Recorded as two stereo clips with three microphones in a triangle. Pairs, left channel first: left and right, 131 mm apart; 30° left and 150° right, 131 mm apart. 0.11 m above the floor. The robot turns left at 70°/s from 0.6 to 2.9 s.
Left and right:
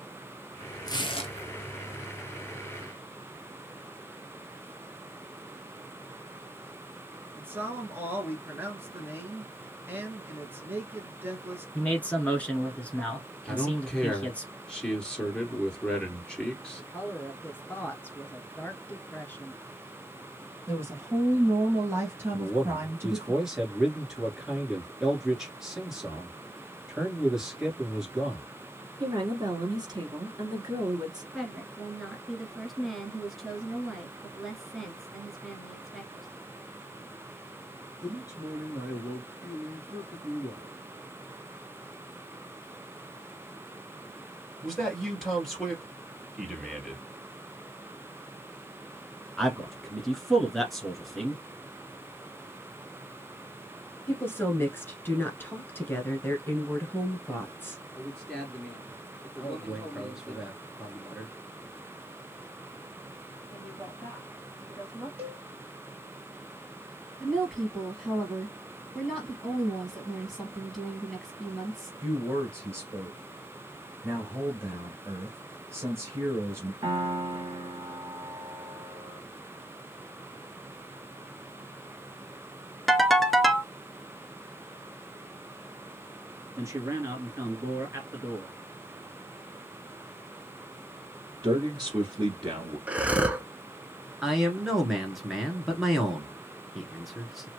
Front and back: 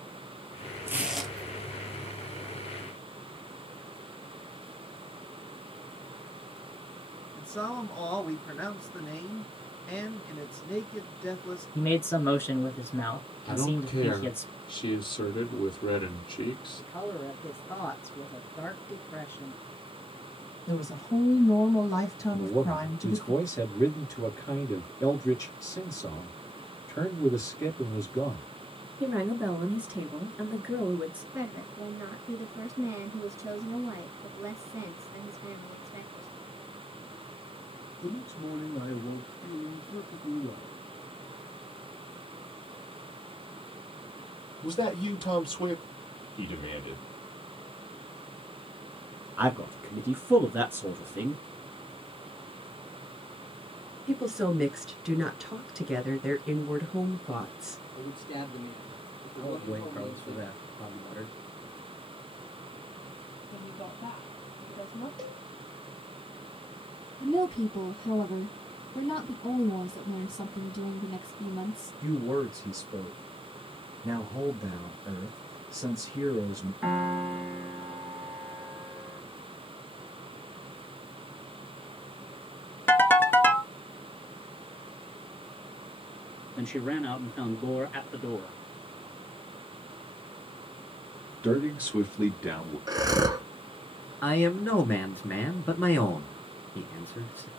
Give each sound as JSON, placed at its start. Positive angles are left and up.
{"t": 0.9, "sound": "tearing paper", "azimuth_deg": 145, "distance_m": 0.7}
{"t": 7.3, "sound": "a man speaking", "azimuth_deg": -40, "distance_m": 1.3}
{"t": 11.8, "sound": "a man speaking", "azimuth_deg": 35, "distance_m": 1.1}
{"t": 13.4, "sound": "a man speaking", "azimuth_deg": 10, "distance_m": 2.0}
{"t": 16.8, "sound": "a woman speaking", "azimuth_deg": 50, "distance_m": 1.1}
{"t": 20.7, "sound": "a woman speaking", "azimuth_deg": -25, "distance_m": 2.0}
{"t": 22.3, "sound": "a man speaking", "azimuth_deg": -10, "distance_m": 1.9}
{"t": 29.0, "sound": "a woman speaking", "azimuth_deg": -80, "distance_m": 1.4}
{"t": 31.3, "sound": "a woman speaking", "azimuth_deg": -175, "distance_m": 1.5}
{"t": 38.0, "sound": "a man speaking", "azimuth_deg": -20, "distance_m": 1.8}
{"t": 44.6, "sound": "a man speaking", "azimuth_deg": 5, "distance_m": 2.5}
{"t": 49.4, "sound": "a man speaking", "azimuth_deg": 180, "distance_m": 1.4}
{"t": 54.1, "sound": "a woman speaking", "azimuth_deg": 130, "distance_m": 1.1}
{"t": 57.9, "sound": "a man speaking", "azimuth_deg": 10, "distance_m": 2.0}
{"t": 59.4, "sound": "a man speaking", "azimuth_deg": -20, "distance_m": 1.1}
{"t": 63.5, "sound": "a woman speaking", "azimuth_deg": 35, "distance_m": 2.0}
{"t": 65.2, "sound": "a cowbell", "azimuth_deg": -60, "distance_m": 0.9}
{"t": 67.2, "sound": "a woman speaking", "azimuth_deg": 5, "distance_m": 2.5}
{"t": 72.0, "sound": "a man speaking", "azimuth_deg": -130, "distance_m": 1.8}
{"t": 76.8, "sound": "a piano", "azimuth_deg": -85, "distance_m": 1.7}
{"t": 82.9, "sound": "a ringtone", "azimuth_deg": 0, "distance_m": 0.6}
{"t": 86.6, "sound": "a man speaking", "azimuth_deg": -50, "distance_m": 1.5}
{"t": 91.4, "sound": "a man speaking", "azimuth_deg": -80, "distance_m": 1.6}
{"t": 92.9, "sound": "breathing", "azimuth_deg": -160, "distance_m": 0.6}
{"t": 94.2, "sound": "a man speaking", "azimuth_deg": -10, "distance_m": 1.2}